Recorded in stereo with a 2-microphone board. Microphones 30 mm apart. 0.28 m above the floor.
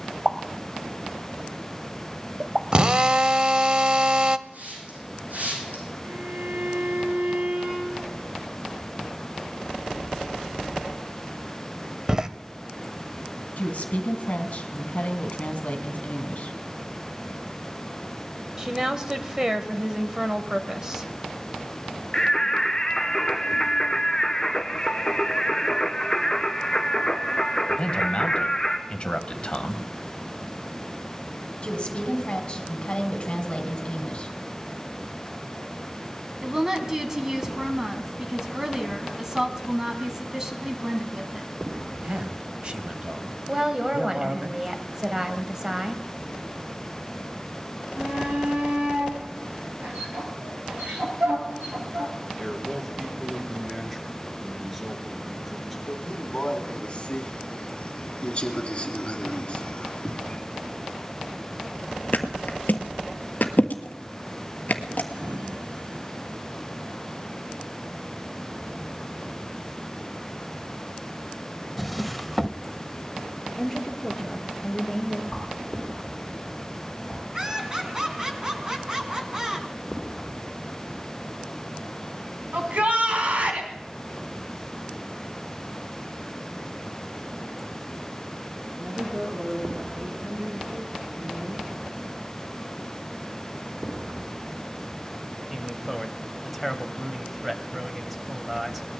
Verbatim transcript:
You speak in French, and Heading will translate into English. She now stood fair for his infernal purpose. Into mounting, interrupted Tom. You speak in French, and Heading will translate into English. It will not do to use for a month, because earlier the salts will not be sufficiently blended with it. Hen, she went on. Well, you're a wonder, Henriette, said I with a sigh. They're both equally unnatural in the result of the things. Por tudo embora parecer que não tinha acontecido nada disso. Enter the courtyard and remain there. Oh God! He moved forward, a terrible brooding threat growing in his cold eyes.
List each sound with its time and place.
0.2 s a pop: 30° right (ahead or behind), 0.8 m
2.7 s a drill: 30° right (ahead or behind), 0.5 m
4.5 s a hiss: 65° right (ahead or behind), 9.5 m
6.0 s a violin: 50° right (ahead or behind), 2.5 m
12.1 s a door slam: 20° right (ahead or behind), 0.6 m
13.6 s a woman speaking: 60° left (ahead or behind), 2 m
18.6 s a woman speaking: 15° right (ahead or behind), 1.3 m
22.1 s singing: 20° left (ahead or behind), 1.5 m
27.8 s a man speaking: 40° left (ahead or behind), 1.5 m
31.6 s a woman speaking: 40° left (ahead or behind), 3 m
36.4 s a woman speaking: 20° right (ahead or behind), 1.9 m
42.0 s a man speaking: 35° right (ahead or behind), 1.5 m
43.5 s a woman speaking: 15° right (ahead or behind), 1.6 m
48.0 s a shout: 60° right (ahead or behind), 5 m
52.4 s a man speaking: 5° right (ahead or behind), 4 m
55.9 s a man speaking: 40° left (ahead or behind), 2 m
62.1 s a thud: 75° left (ahead or behind), 1.4 m
65.1 s a sliding door: 60° right (ahead or behind), 6 m
71.8 s a drawer: 5° left (ahead or behind), 0.5 m
73.5 s a woman speaking: 5° left (ahead or behind), 4.5 m
75.3 s a whoosh: 15° left (ahead or behind), 9 m
77.3 s laughter: 25° right (ahead or behind), 2.5 m
82.5 s a shout: 60° right (ahead or behind), 2 m
88.8 s a woman speaking: 70° right (ahead or behind), 5.5 m
95.5 s a man speaking: centre (ahead or behind), 1.5 m